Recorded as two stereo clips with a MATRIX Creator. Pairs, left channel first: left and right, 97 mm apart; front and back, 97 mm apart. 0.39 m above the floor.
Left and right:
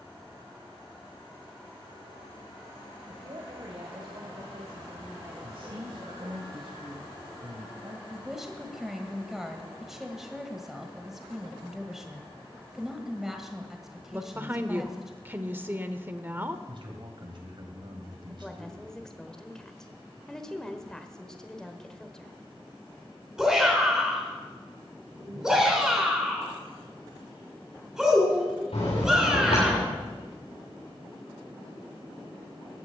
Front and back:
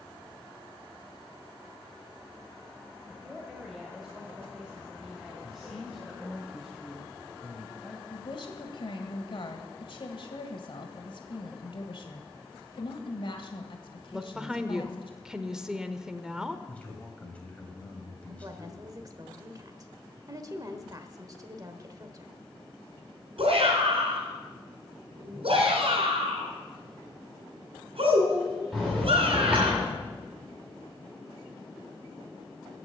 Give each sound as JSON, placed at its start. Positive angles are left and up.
{"t": 3.1, "sound": "a woman speaking", "azimuth_deg": -100, "distance_m": 1.5}
{"t": 5.4, "sound": "a man speaking", "azimuth_deg": -90, "distance_m": 1.6}
{"t": 8.1, "sound": "a woman speaking", "azimuth_deg": -5, "distance_m": 1.6}
{"t": 14.1, "sound": "a woman speaking", "azimuth_deg": -110, "distance_m": 0.8}
{"t": 16.7, "sound": "a man speaking", "azimuth_deg": -75, "distance_m": 2.5}
{"t": 18.3, "sound": "a woman speaking", "azimuth_deg": 170, "distance_m": 1.1}
{"t": 23.4, "sound": "a shout", "azimuth_deg": -175, "distance_m": 3.5}
{"t": 28.7, "sound": "a bell", "azimuth_deg": 90, "distance_m": 7.5}